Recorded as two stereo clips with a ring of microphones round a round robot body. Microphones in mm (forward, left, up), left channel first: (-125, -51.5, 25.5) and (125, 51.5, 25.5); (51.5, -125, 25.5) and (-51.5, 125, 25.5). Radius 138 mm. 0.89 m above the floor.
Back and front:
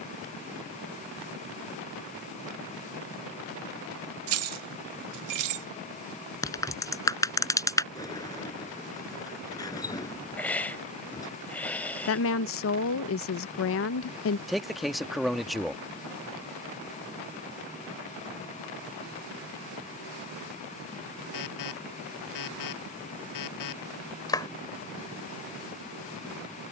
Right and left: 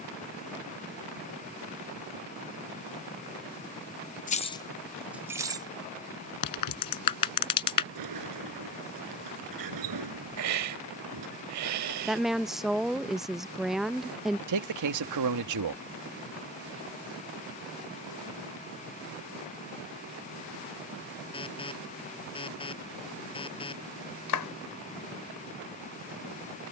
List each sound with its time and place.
4.3 s keys jangling: 10° right; by 5.7 s 35° left
6.4 s a crack: 80° right
8.0 s a sliding door: 125° left
10.4 s a hiss: 120° left
12.1 s a woman speaking: 160° right
14.5 s a man speaking: 110° left
21.3 s an alarm: 140° right
24.3 s a clap: 80° right